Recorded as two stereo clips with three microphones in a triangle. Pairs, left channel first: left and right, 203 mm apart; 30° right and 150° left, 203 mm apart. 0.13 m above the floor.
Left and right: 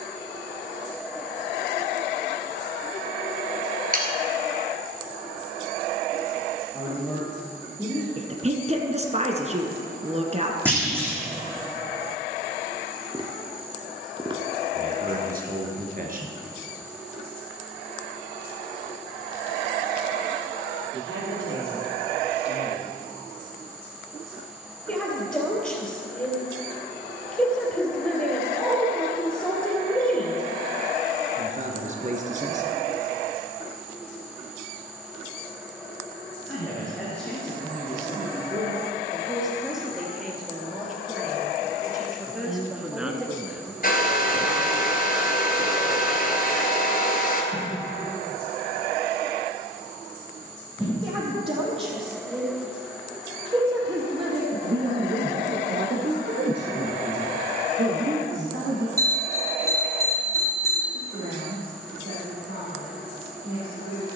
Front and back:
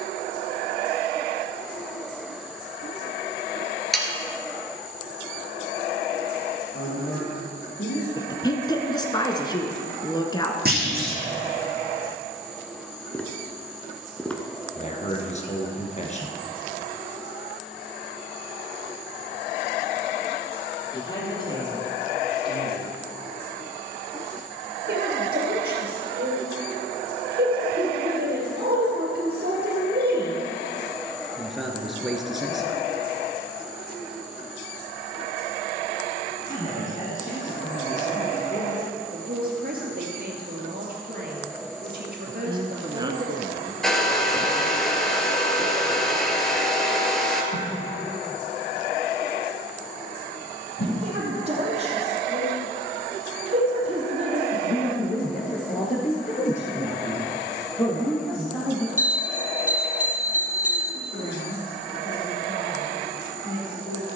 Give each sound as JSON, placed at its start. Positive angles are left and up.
{"t": 3.9, "sound": "sawing", "azimuth_deg": -120, "distance_m": 2.0}
{"t": 6.7, "sound": "a man speaking", "azimuth_deg": -15, "distance_m": 2.5}
{"t": 8.2, "sound": "a woman speaking", "azimuth_deg": -80, "distance_m": 1.3}
{"t": 10.7, "sound": "a clunk", "azimuth_deg": -170, "distance_m": 3.0}
{"t": 13.1, "sound": "tapping", "azimuth_deg": -110, "distance_m": 1.4}
{"t": 14.8, "sound": "a man speaking", "azimuth_deg": -70, "distance_m": 2.0}
{"t": 20.9, "sound": "a woman speaking", "azimuth_deg": -95, "distance_m": 4.0}
{"t": 24.9, "sound": "a woman speaking", "azimuth_deg": 175, "distance_m": 3.0}
{"t": 31.4, "sound": "a man speaking", "azimuth_deg": -120, "distance_m": 1.8}
{"t": 36.5, "sound": "a man speaking", "azimuth_deg": 5, "distance_m": 2.5}
{"t": 39.1, "sound": "a man speaking", "azimuth_deg": 180, "distance_m": 2.5}
{"t": 42.3, "sound": "a man speaking", "azimuth_deg": -170, "distance_m": 1.1}
{"t": 43.8, "sound": "a hair dryer", "azimuth_deg": 55, "distance_m": 1.8}
{"t": 47.5, "sound": "a whoosh", "azimuth_deg": -5, "distance_m": 4.5}
{"t": 51.0, "sound": "a woman speaking", "azimuth_deg": -155, "distance_m": 3.5}
{"t": 54.5, "sound": "a man speaking", "azimuth_deg": -80, "distance_m": 2.0}
{"t": 59.0, "sound": "a bell", "azimuth_deg": -160, "distance_m": 2.5}
{"t": 60.9, "sound": "a woman speaking", "azimuth_deg": -60, "distance_m": 5.0}